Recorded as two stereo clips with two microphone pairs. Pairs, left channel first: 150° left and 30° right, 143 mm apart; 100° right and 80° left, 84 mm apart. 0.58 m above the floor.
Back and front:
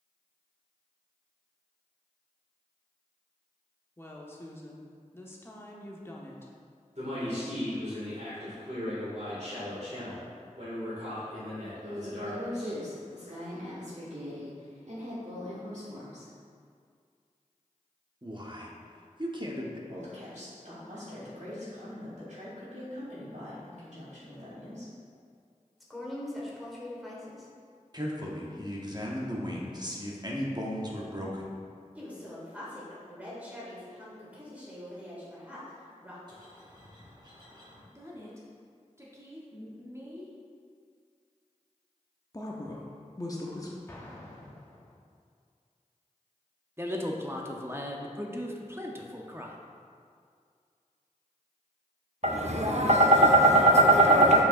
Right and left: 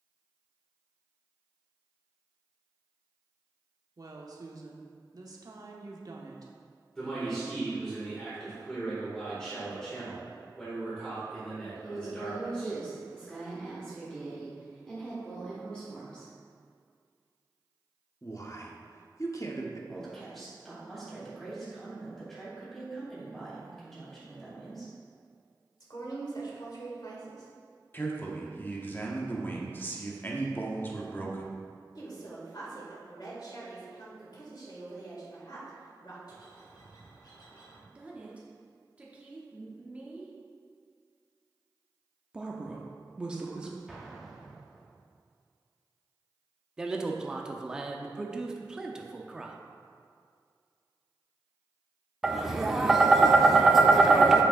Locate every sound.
4.0 s a woman speaking: 85° left, 0.9 m
7.0 s a man speaking: 15° right, 2 m
11.8 s a woman speaking: 25° right, 1.3 m
18.2 s a man speaking: 70° right, 0.8 m
19.9 s a woman speaking: 15° right, 2.5 m
25.8 s a woman speaking: 120° right, 1.6 m
27.9 s a man speaking: 55° right, 0.9 m
31.9 s a woman speaking: 110° right, 2.5 m
36.3 s a bird: 80° right, 1.4 m
37.9 s a woman speaking: 25° left, 1.3 m
42.3 s a woman speaking: 140° left, 0.8 m
43.9 s an explosion: 160° left, 1.2 m
46.8 s a man speaking: 15° left, 0.6 m
52.2 s tapping: straight ahead, 0.6 m